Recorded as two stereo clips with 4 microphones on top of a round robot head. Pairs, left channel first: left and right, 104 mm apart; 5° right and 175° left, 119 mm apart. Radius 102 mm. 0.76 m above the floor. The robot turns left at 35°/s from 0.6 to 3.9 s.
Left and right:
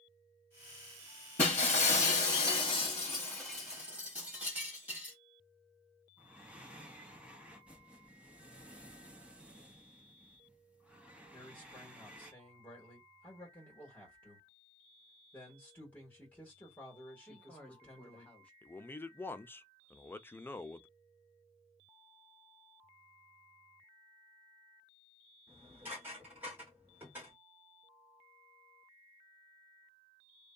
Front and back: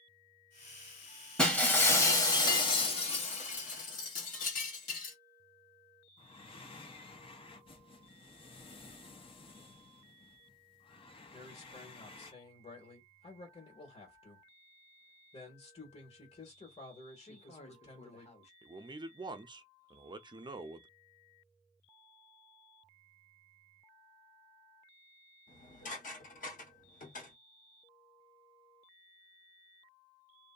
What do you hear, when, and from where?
1.4 s breaking glass: 75° left, 0.8 m; by 5.2 s 10° right, 0.8 m
6.2 s breathing: 15° right, 0.8 m
11.3 s a man speaking: 15° left, 1.6 m
17.3 s a man speaking: 10° left, 1.4 m
18.6 s a man speaking: 150° left, 0.6 m
25.5 s dishes clattering: 15° right, 1.5 m